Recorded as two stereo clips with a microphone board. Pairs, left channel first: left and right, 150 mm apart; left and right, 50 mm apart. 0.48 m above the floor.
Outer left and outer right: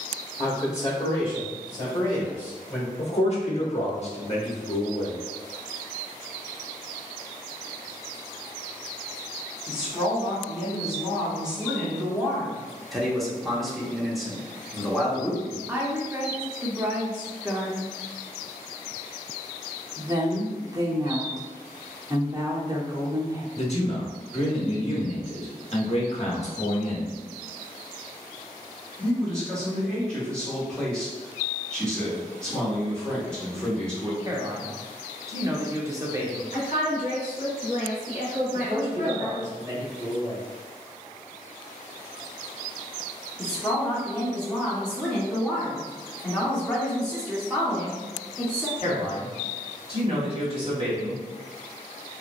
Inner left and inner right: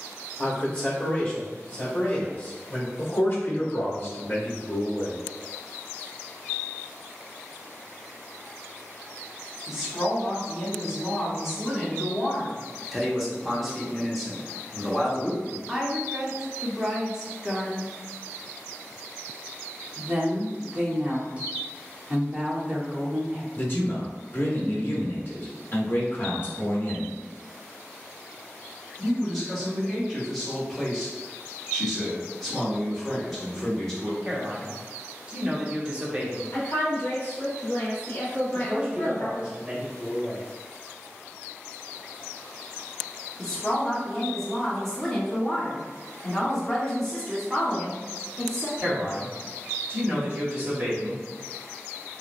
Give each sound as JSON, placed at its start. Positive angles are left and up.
{"t": 0.4, "sound": "a man speaking", "side_deg": 20, "distance_m": 1.2}
{"t": 3.0, "sound": "a man speaking", "side_deg": 45, "distance_m": 0.9}
{"t": 9.7, "sound": "a woman speaking", "side_deg": -5, "distance_m": 1.3}
{"t": 12.9, "sound": "a man speaking", "side_deg": 0, "distance_m": 0.9}
{"t": 15.7, "sound": "a woman speaking", "side_deg": -10, "distance_m": 0.8}
{"t": 20.0, "sound": "a woman speaking", "side_deg": -25, "distance_m": 0.8}
{"t": 23.6, "sound": "a man speaking", "side_deg": 45, "distance_m": 1.0}
{"t": 29.0, "sound": "a man speaking", "side_deg": 5, "distance_m": 1.5}
{"t": 34.2, "sound": "a man speaking", "side_deg": -20, "distance_m": 0.8}
{"t": 36.5, "sound": "a woman speaking", "side_deg": 45, "distance_m": 1.6}
{"t": 38.5, "sound": "a man speaking", "side_deg": -20, "distance_m": 1.5}
{"t": 43.4, "sound": "a woman speaking", "side_deg": 5, "distance_m": 0.9}
{"t": 48.8, "sound": "a man speaking", "side_deg": -35, "distance_m": 1.7}